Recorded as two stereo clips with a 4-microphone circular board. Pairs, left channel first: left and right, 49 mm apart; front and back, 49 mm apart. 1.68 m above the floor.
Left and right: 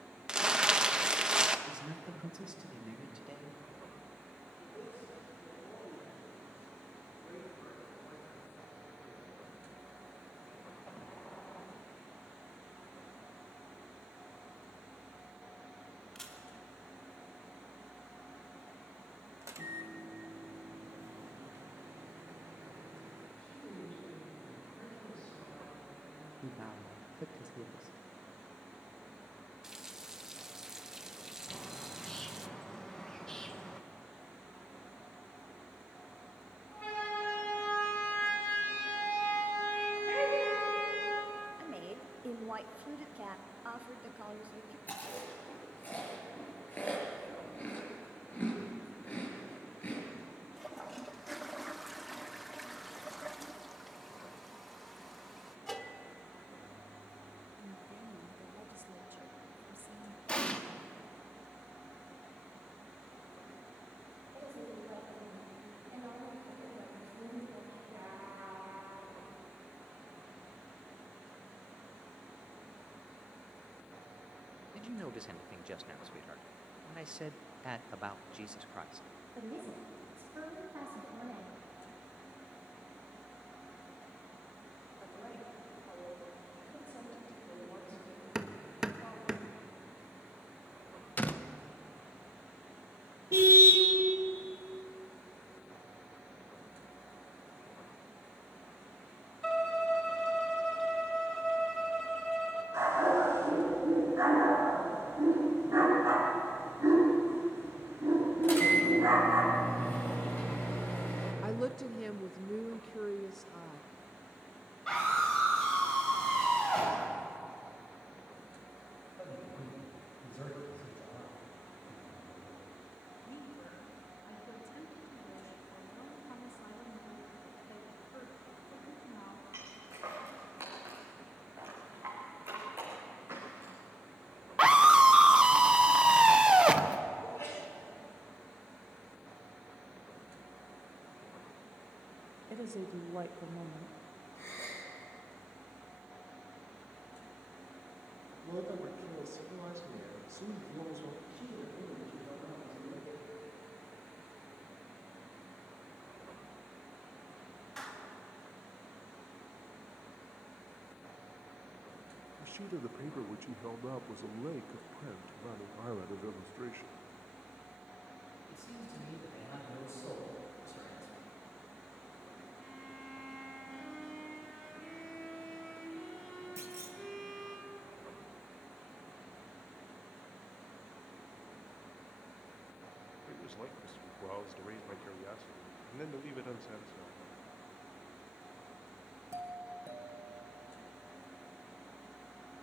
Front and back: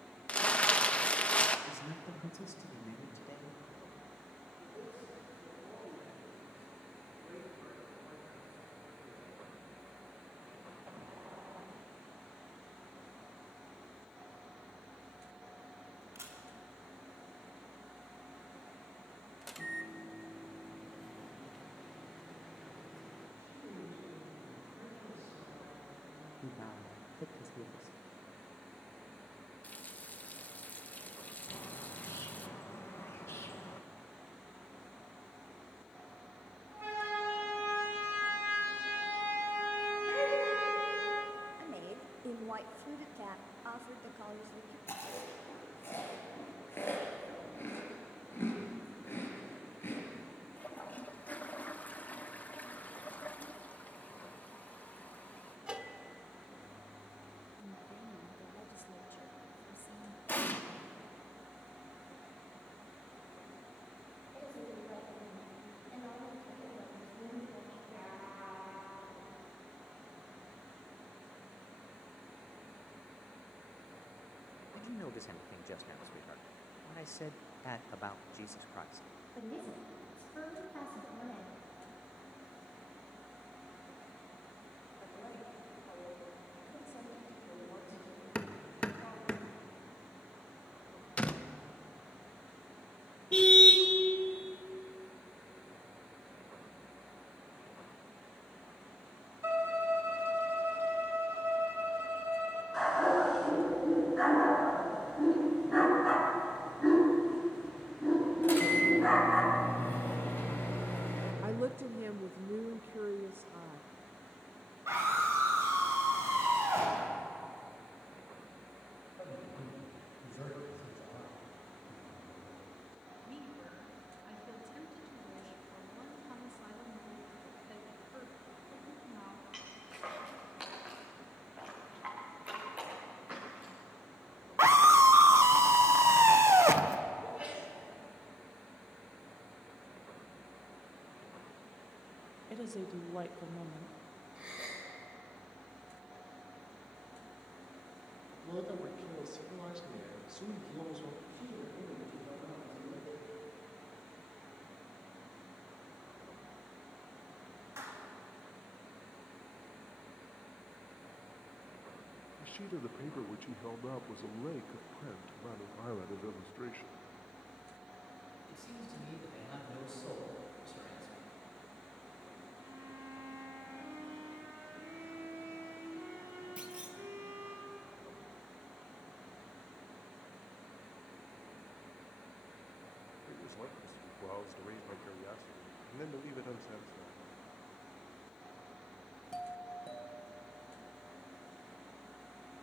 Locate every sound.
0.3 s crumpling: 30° right, 1.0 m
1.7 s a man speaking: 20° right, 2 m
4.6 s a man speaking: 130° left, 4 m
10.9 s an explosion: 145° left, 1.1 m
16.1 s a camera shutter: 170° left, 3 m
19.4 s a microwave: 85° right, 1.4 m
23.4 s a woman speaking: 155° left, 7 m
26.4 s a man speaking: 20° right, 1.1 m
29.6 s a running tap: 20° right, 0.8 m
31.5 s a bird: 15° left, 1.2 m
36.7 s a siren: 145° left, 7.5 m; by 41.1 s 135° left, 9 m
40.1 s laughter: 20° right, 5 m
41.6 s a woman speaking: 150° right, 0.9 m
44.9 s chewing: 35° left, 6 m
50.5 s a toilet flushing: straight ahead, 0.6 m
55.7 s a bell: 170° left, 1.4 m
57.6 s a woman speaking: 45° right, 1.6 m
60.3 s an explosion: 30° left, 1.5 m
64.3 s a woman speaking: 75° right, 6.5 m
67.9 s a trumpet: 120° right, 5 m
74.7 s a man speaking: 20° right, 0.5 m
79.3 s a woman speaking: 60° right, 2.5 m
85.0 s a woman speaking: 30° left, 9.5 m
88.3 s hammering: 30° right, 1.1 m
91.2 s a door slam: 50° left, 0.9 m
93.3 s a car horn: 70° right, 3.5 m
99.4 s a violin: 170° left, 2.5 m
102.7 s a dog barking: 90° right, 5.5 m
108.4 s a microwave: 45° left, 8.5 m
111.4 s a woman speaking: 170° left, 0.5 m
114.9 s a scream: 165° left, 7.5 m
119.2 s a man speaking: 35° left, 9.5 m
123.2 s a woman speaking: 105° left, 2.5 m
129.5 s footsteps: 100° right, 8 m; by 133.7 s 125° right, 9 m
134.6 s a scream: 160° right, 1.4 m
137.2 s a sneeze: 115° left, 5.5 m
142.5 s a woman speaking: 85° right, 1.2 m
144.3 s a gasp: 115° left, 6.5 m
148.3 s a man speaking: 105° right, 2.5 m
151.2 s a man speaking: 150° right, 3.5 m
153.1 s a cowbell: 130° left, 2.5 m
157.8 s a clap: 170° left, 3.5 m
162.4 s a man speaking: 55° right, 0.8 m
168.5 s a man speaking: 80° left, 7.5 m
172.6 s a violin: 165° left, 4 m
176.6 s a clunk: 115° right, 1.7 m
183.3 s a man speaking: 20° left, 0.8 m
189.3 s a doorbell: 75° right, 2 m